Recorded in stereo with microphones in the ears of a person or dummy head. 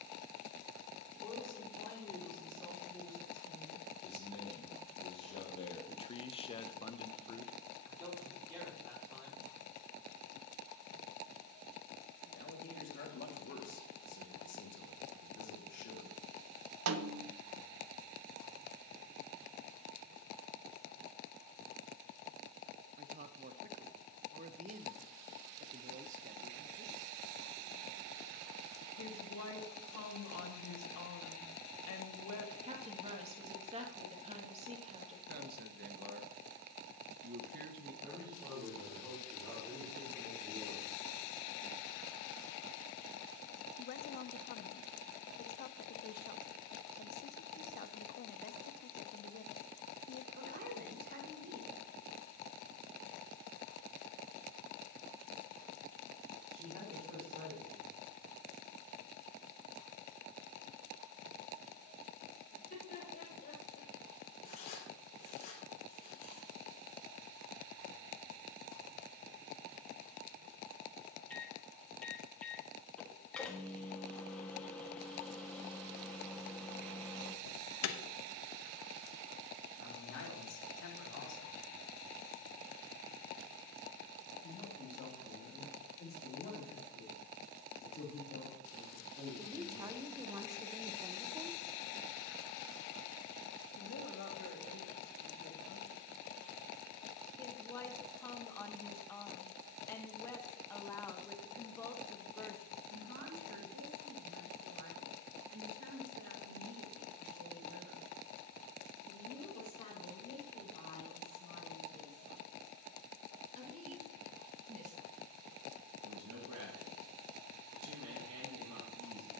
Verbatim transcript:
Oils and fine-oils in South Coast is many. Is Javert. The trees shed abundant fruit. I don't think Garrett that time. The alligators aren't much worse, said the scintillant, visible shiver. I talk more quickly, or at the end, but the noise steadily increased. His wife hung on his arm and wept. Captain Rice was exactly the kind of sea captain. Come, said Danglars. You appear to me every time that I hope you have anything to do. He went along the promenade. It stopped at a gay shop, and seated himself in the corner best protected from the wind. He had an island, how do you mean? She had the first sight of me. Did he tell you he wants to bring a friend with him? The men are not very anxious to leave their country. His wife hung on his arm and wept aloud with a convulsive burst. When Hans heard this, he was much delighted and determined to set out immediately for the Golden River. The mule was standing meekly by and smiling to himself. Agreed, mister. There was no gravity. The two men handed him up easy.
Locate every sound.
1.2 s a woman speaking: 15° left (ahead or behind), 5 m
4.0 s a man speaking: 30° left (ahead or behind), 3.5 m
5.9 s a man speaking: 25° left (ahead or behind), 0.7 m
7.8 s a man speaking: 5° right (ahead or behind), 4.5 m
12.3 s a man speaking: 55° left (ahead or behind), 2 m
16.9 s a snare drum: 70° right (ahead or behind), 0.6 m
23.0 s a man speaking: 35° right (ahead or behind), 0.6 m
29.0 s a woman speaking: 80° left, 2 m
32.6 s a woman speaking: 30° right (ahead or behind), 2 m
35.3 s a man speaking: 45° right (ahead or behind), 0.9 m
38.0 s a man speaking: 20° right (ahead or behind), 4 m
43.8 s a woman speaking: 45° left (ahead or behind), 0.7 m
50.3 s a woman speaking: 50° right (ahead or behind), 1.6 m
56.5 s a man speaking: 45° right (ahead or behind), 6.5 m
62.5 s laughter: 40° left (ahead or behind), 6 m
64.4 s writing: 40° left (ahead or behind), 4.5 m
71.3 s a microwave: 10° left (ahead or behind), 1.6 m
77.5 s an alarm: 75° left (ahead or behind), 1.1 m
79.8 s a man speaking: 65° left (ahead or behind), 2.5 m
84.4 s a man speaking: 30° left (ahead or behind), 3 m
89.4 s a woman speaking: 20° right (ahead or behind), 0.9 m
93.7 s a woman speaking: 60° left (ahead or behind), 3 m
97.4 s a woman speaking: 10° left (ahead or behind), 1.4 m
102.9 s a woman speaking: 65° right (ahead or behind), 2.0 m
109.1 s a woman speaking: 25° left (ahead or behind), 5.5 m
113.5 s a woman speaking: 35° right (ahead or behind), 1.9 m
116.0 s a man speaking: 75° right (ahead or behind), 1.9 m